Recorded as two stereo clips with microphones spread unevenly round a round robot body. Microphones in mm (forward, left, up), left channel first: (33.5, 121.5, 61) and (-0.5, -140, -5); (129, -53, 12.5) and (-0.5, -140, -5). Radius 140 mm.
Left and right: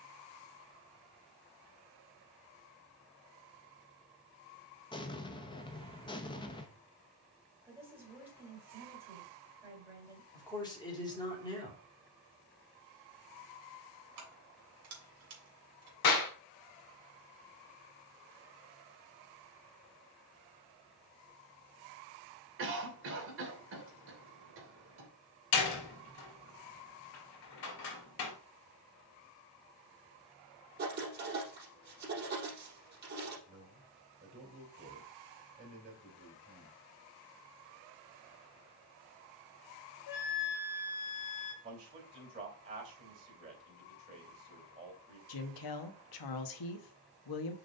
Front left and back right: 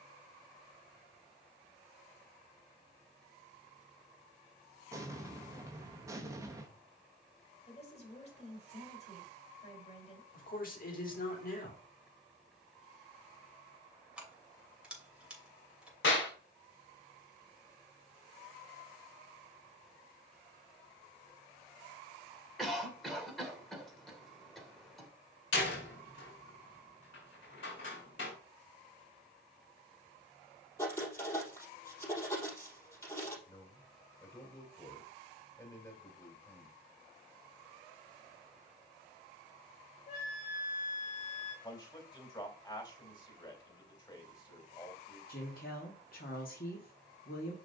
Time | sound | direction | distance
4.9 | an explosion | 165° left | 0.7 m
7.7 | a woman speaking | 20° right | 3 m
10.3 | a man speaking | straight ahead | 2.5 m
14.2 | keys jangling | 60° right | 3 m
16.0 | a clap | 55° left | 2 m
22.6 | a cough | 55° right | 2.5 m
25.5 | a door slam | 75° left | 2.5 m
30.8 | writing | 40° right | 3.5 m
33.5 | a man speaking | 35° right | 4 m
40.1 | a flute | 105° left | 1.4 m
41.6 | a man speaking | 35° right | 3.5 m
45.3 | a woman speaking | 85° left | 1.1 m